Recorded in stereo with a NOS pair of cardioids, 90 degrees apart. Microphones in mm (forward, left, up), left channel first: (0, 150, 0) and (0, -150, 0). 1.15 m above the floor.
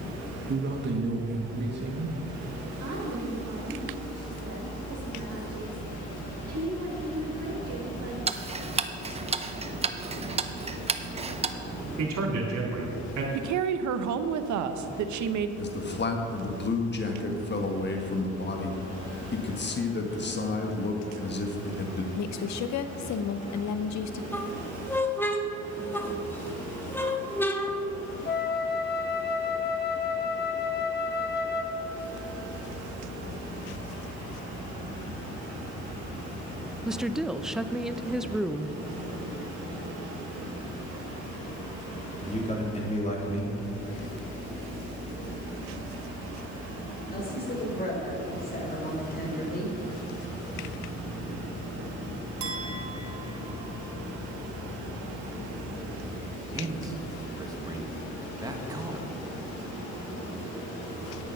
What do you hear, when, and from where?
0.5 s a man speaking: 35° right, 1.5 m
2.8 s a woman speaking: 60° right, 3.5 m
8.3 s ticking: 20° right, 0.7 m
12.0 s a man speaking: 65° right, 3.5 m
13.3 s a woman speaking: 70° right, 0.9 m
15.6 s a man speaking: 35° left, 1.4 m
22.1 s a woman speaking: 65° left, 0.6 m
24.3 s a squeak: 5° left, 1.2 m
28.2 s a flute: 35° left, 1.4 m
36.9 s a woman speaking: straight ahead, 0.6 m
42.2 s a man speaking: 25° left, 3 m
47.1 s a woman speaking: 30° left, 4.5 m
52.4 s a clink: 45° right, 2 m
56.5 s a man speaking: 10° right, 1.5 m